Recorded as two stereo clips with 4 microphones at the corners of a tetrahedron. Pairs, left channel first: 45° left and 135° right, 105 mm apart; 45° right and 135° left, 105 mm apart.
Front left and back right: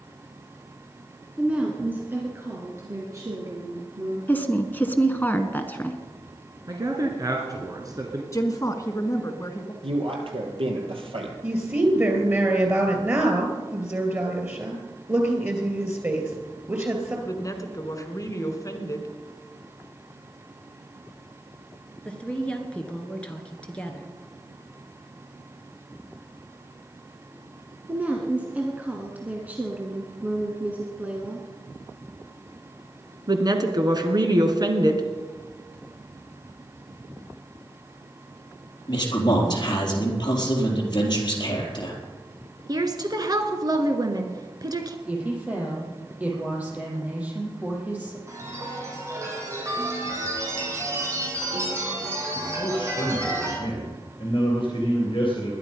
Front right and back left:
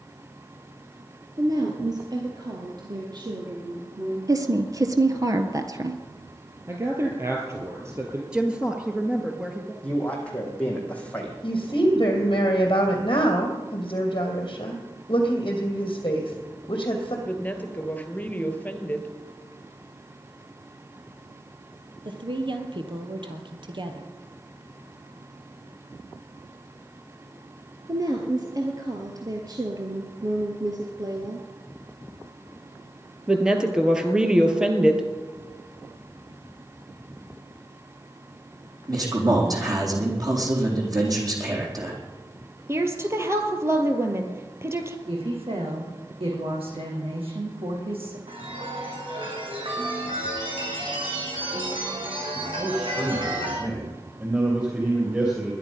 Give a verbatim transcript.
The mountains ever call to their children. Kiss me, kiss me hard, that's right. I gathered afterwards that the... Jim thought he remembered where he was. You ought to have been at the fight. You seem very merry about it now, observed Alyosha, looking into his face, which had set... But Netica was really offended. The three young people were talking together. The mountains ever call to their children, murmured Missus Blaylock. But Netica was really offended. Miss Grammont has an impulsive and adventurous character. Here's to the health of lovely women. Peter... If he fell, it was damnation for his... And none of us could even guess that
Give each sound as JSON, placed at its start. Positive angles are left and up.
{"t": 1.4, "sound": "a woman speaking", "azimuth_deg": 150, "distance_m": 1.8}
{"t": 4.3, "sound": "a woman speaking", "azimuth_deg": 110, "distance_m": 1.5}
{"t": 6.7, "sound": "a man speaking", "azimuth_deg": -170, "distance_m": 2.0}
{"t": 8.3, "sound": "a woman speaking", "azimuth_deg": 60, "distance_m": 1.6}
{"t": 9.8, "sound": "a man speaking", "azimuth_deg": -120, "distance_m": 3.5}
{"t": 11.4, "sound": "a woman speaking", "azimuth_deg": -75, "distance_m": 2.5}
{"t": 17.2, "sound": "a woman speaking", "azimuth_deg": 20, "distance_m": 1.8}
{"t": 22.1, "sound": "a woman speaking", "azimuth_deg": 120, "distance_m": 2.0}
{"t": 27.9, "sound": "a woman speaking", "azimuth_deg": 160, "distance_m": 1.6}
{"t": 33.3, "sound": "a woman speaking", "azimuth_deg": -145, "distance_m": 1.9}
{"t": 38.9, "sound": "a man speaking", "azimuth_deg": 85, "distance_m": 4.0}
{"t": 42.7, "sound": "a woman speaking", "azimuth_deg": -170, "distance_m": 1.7}
{"t": 45.1, "sound": "a woman speaking", "azimuth_deg": 150, "distance_m": 5.0}
{"t": 48.3, "sound": "a chime", "azimuth_deg": 165, "distance_m": 4.0}
{"t": 52.6, "sound": "a man speaking", "azimuth_deg": 65, "distance_m": 3.0}